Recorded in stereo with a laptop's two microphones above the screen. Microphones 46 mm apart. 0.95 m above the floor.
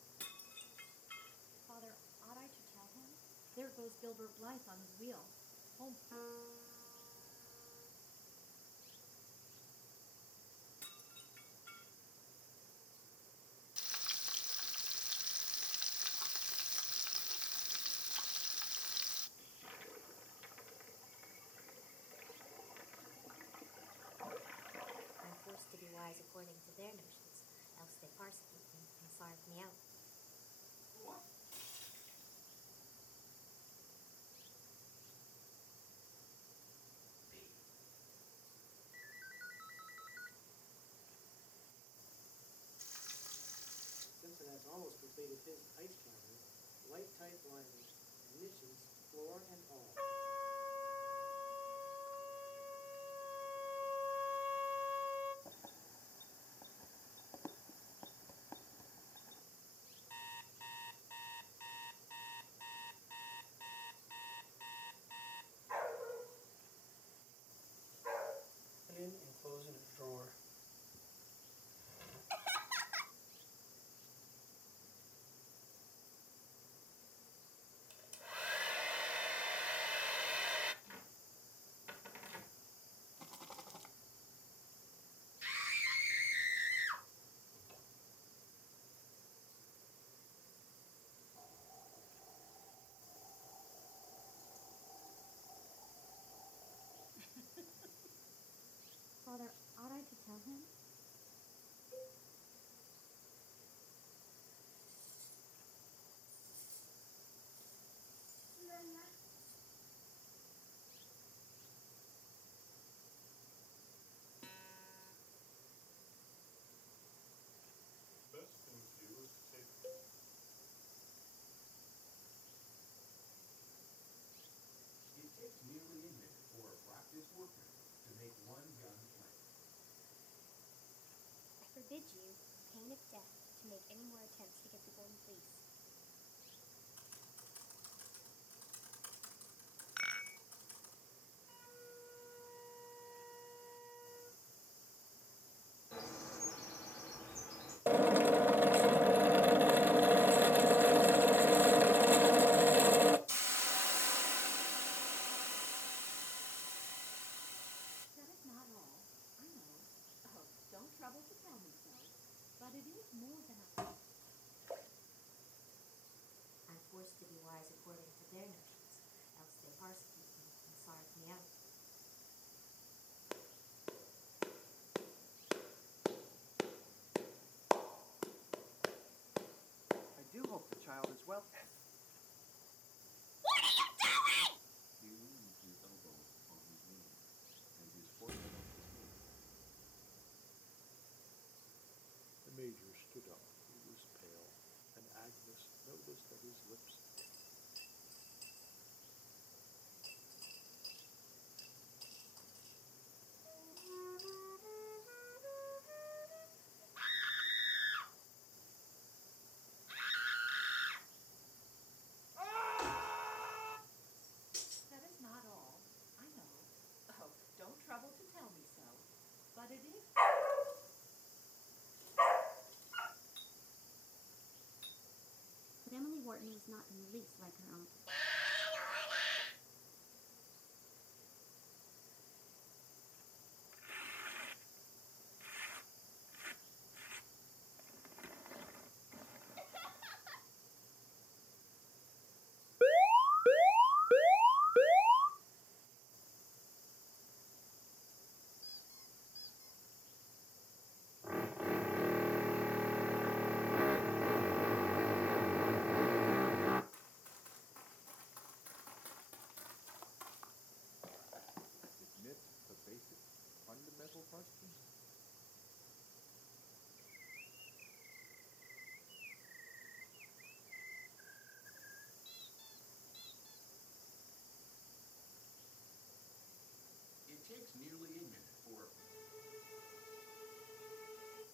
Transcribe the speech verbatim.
Father, ought I to tell him? There goes Gilbert Blythe on his wheel. Home. I'm forced to be wise according to their notions, else they parsecute me and starve me out. What? Simpson has almost completed his ice cavern, light type liners, niches, floor and all. Opening and closing a drawer. Father, ought I to tell him? Mama. The best thing to do is to take It takes nearly a minute for a practice worker to make one gun plank. I forbid you, pain of death, to make any more attempts to get the golden fleece. Don't trouble to tell me so, but it is more than I... I'm forced to be wise according to their notions, else they parsecute me and starve me out. I do hope the child is well. What are you doing? He leans his elbow on his knee, and his forehead on his knee. The Major stood up. He was pale, and Agnes noticed that his lips thick. That is not all. I know. Oh, don't trouble to tell me so, but it is... But Emily Wharton was not in the least like her uncle. Fundamental question. It takes nearly a minute for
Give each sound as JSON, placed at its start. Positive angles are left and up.
{"t": 0.2, "sound": "dishes clattering", "side_deg": 35, "distance_m": 0.9}
{"t": 1.7, "sound": "a woman speaking", "side_deg": -30, "distance_m": 1.9}
{"t": 3.6, "sound": "a woman speaking", "side_deg": -45, "distance_m": 1.5}
{"t": 6.1, "sound": "a piano", "side_deg": -85, "distance_m": 6.0}
{"t": 10.8, "sound": "dishes clattering", "side_deg": 40, "distance_m": 0.8}
{"t": 13.8, "sound": "frying", "side_deg": -20, "distance_m": 0.6}
{"t": 19.4, "sound": "a toilet flushing", "side_deg": -25, "distance_m": 1.0}
{"t": 25.2, "sound": "a woman speaking", "side_deg": 40, "distance_m": 1.2}
{"t": 30.9, "sound": "breaking glass", "side_deg": 10, "distance_m": 7.0}
{"t": 37.2, "sound": "whispering", "side_deg": 30, "distance_m": 3.5}
{"t": 38.9, "sound": "a ringtone", "side_deg": -30, "distance_m": 1.5}
{"t": 42.8, "sound": "frying", "side_deg": -70, "distance_m": 2.5}
{"t": 44.2, "sound": "a man speaking", "side_deg": -75, "distance_m": 3.0}
{"t": 50.0, "sound": "a trumpet", "side_deg": -40, "distance_m": 1.1}
{"t": 55.5, "sound": "keys jangling", "side_deg": 70, "distance_m": 0.6}
{"t": 60.1, "sound": "an alarm clock", "side_deg": 55, "distance_m": 1.0}
{"t": 65.7, "sound": "a dog barking", "side_deg": -75, "distance_m": 3.5}
{"t": 68.9, "sound": "a drawer", "side_deg": -45, "distance_m": 1.4}
{"t": 72.3, "sound": "laughter", "side_deg": -50, "distance_m": 0.6}
{"t": 77.9, "sound": "a hair dryer", "side_deg": -30, "distance_m": 0.9}
{"t": 80.8, "sound": "a cupboard door", "side_deg": -40, "distance_m": 1.6}
{"t": 83.2, "sound": "a rattle", "side_deg": 0, "distance_m": 0.8}
{"t": 85.4, "sound": "a scream", "side_deg": -60, "distance_m": 5.0}
{"t": 87.5, "sound": "a cupboard door", "side_deg": -15, "distance_m": 4.5}
{"t": 91.3, "sound": "boiling", "side_deg": 25, "distance_m": 7.5}
{"t": 97.2, "sound": "a giggle", "side_deg": -40, "distance_m": 1.5}
{"t": 99.3, "sound": "a woman speaking", "side_deg": -65, "distance_m": 0.7}
{"t": 101.9, "sound": "a cowbell", "side_deg": 45, "distance_m": 5.0}
{"t": 104.7, "sound": "cutlery clinking", "side_deg": -75, "distance_m": 1.8}
{"t": 108.6, "sound": "a child speaking", "side_deg": 40, "distance_m": 1.2}
{"t": 114.4, "sound": "a guitar", "side_deg": 25, "distance_m": 1.1}
{"t": 118.1, "sound": "a man speaking", "side_deg": 20, "distance_m": 8.0}
{"t": 119.8, "sound": "a cowbell", "side_deg": -40, "distance_m": 0.7}
{"t": 125.1, "sound": "a man speaking", "side_deg": 40, "distance_m": 5.0}
{"t": 131.6, "sound": "a woman speaking", "side_deg": -10, "distance_m": 1.0}
{"t": 137.0, "sound": "typing on a keyboard", "side_deg": -35, "distance_m": 4.0}
{"t": 140.0, "sound": "a rattle", "side_deg": 20, "distance_m": 0.5}
{"t": 141.5, "sound": "a flute", "side_deg": -15, "distance_m": 3.0}
{"t": 145.9, "sound": "a bird", "side_deg": 20, "distance_m": 5.0}
{"t": 147.9, "sound": "a drill", "side_deg": -45, "distance_m": 0.5}
{"t": 153.3, "sound": "a hiss", "side_deg": -70, "distance_m": 1.2}
{"t": 158.2, "sound": "a woman speaking", "side_deg": -20, "distance_m": 1.4}
{"t": 163.8, "sound": "dishes clattering", "side_deg": -65, "distance_m": 0.7}
{"t": 166.7, "sound": "a woman speaking", "side_deg": 50, "distance_m": 3.0}
{"t": 173.3, "sound": "a clap", "side_deg": -5, "distance_m": 0.5}
{"t": 180.2, "sound": "a man speaking", "side_deg": -50, "distance_m": 1.2}
{"t": 181.5, "sound": "whispering", "side_deg": -55, "distance_m": 0.8}
{"t": 183.4, "sound": "a shout", "side_deg": 10, "distance_m": 1.0}
{"t": 185.0, "sound": "a man speaking", "side_deg": -25, "distance_m": 1.2}
{"t": 188.3, "sound": "an explosion", "side_deg": -50, "distance_m": 0.8}
{"t": 192.4, "sound": "a man speaking", "side_deg": -60, "distance_m": 1.2}
{"t": 197.2, "sound": "a dropped coin", "side_deg": 10, "distance_m": 7.0}
{"t": 203.4, "sound": "a flute", "side_deg": -40, "distance_m": 0.6}
{"t": 207.0, "sound": "a scream", "side_deg": -55, "distance_m": 1.9}
{"t": 212.8, "sound": "keys jangling", "side_deg": 15, "distance_m": 7.5}
{"t": 214.9, "sound": "a woman speaking", "side_deg": -30, "distance_m": 3.0}
{"t": 220.2, "sound": "a dog barking", "side_deg": 40, "distance_m": 1.6}
{"t": 223.4, "sound": "a clink", "side_deg": -30, "distance_m": 1.9}
{"t": 225.9, "sound": "a woman speaking", "side_deg": -25, "distance_m": 1.3}
{"t": 228.1, "sound": "a shout", "side_deg": 15, "distance_m": 1.1}
{"t": 233.7, "sound": "tearing paper", "side_deg": -45, "distance_m": 0.6}
{"t": 239.6, "sound": "laughter", "side_deg": -30, "distance_m": 0.5}
{"t": 242.8, "sound": "an alarm", "side_deg": -35, "distance_m": 0.6}
{"t": 248.6, "sound": "a squeak", "side_deg": 65, "distance_m": 1.6}
{"t": 251.2, "sound": "a drill", "side_deg": -35, "distance_m": 0.7}
{"t": 256.9, "sound": "running footsteps", "side_deg": -20, "distance_m": 2.5}
{"t": 262.0, "sound": "a man speaking", "side_deg": 45, "distance_m": 0.5}
{"t": 267.0, "sound": "a bird", "side_deg": -25, "distance_m": 0.9}
{"t": 272.2, "sound": "a squeak", "side_deg": 0, "distance_m": 1.2}
{"t": 277.3, "sound": "a man speaking", "side_deg": -80, "distance_m": 7.0}
{"t": 279.0, "sound": "a violin", "side_deg": -20, "distance_m": 2.5}